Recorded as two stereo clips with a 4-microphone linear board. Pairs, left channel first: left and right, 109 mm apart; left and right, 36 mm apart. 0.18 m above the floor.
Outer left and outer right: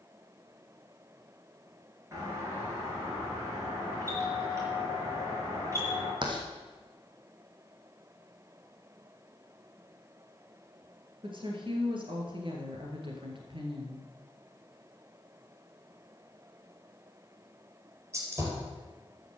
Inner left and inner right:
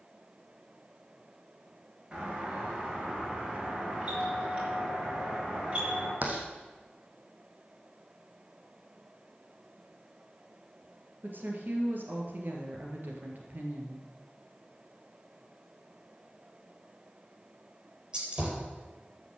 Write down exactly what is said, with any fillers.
But Sir Hugh was altogether of a different opinion.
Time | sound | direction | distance
2.1 | a doorbell | 30° right (ahead or behind) | 4.5 m
6.2 | writing | 45° right (ahead or behind) | 2.5 m
11.2 | a woman speaking | 50° right (ahead or behind) | 2.5 m
18.1 | a gunshot | 25° right (ahead or behind) | 4 m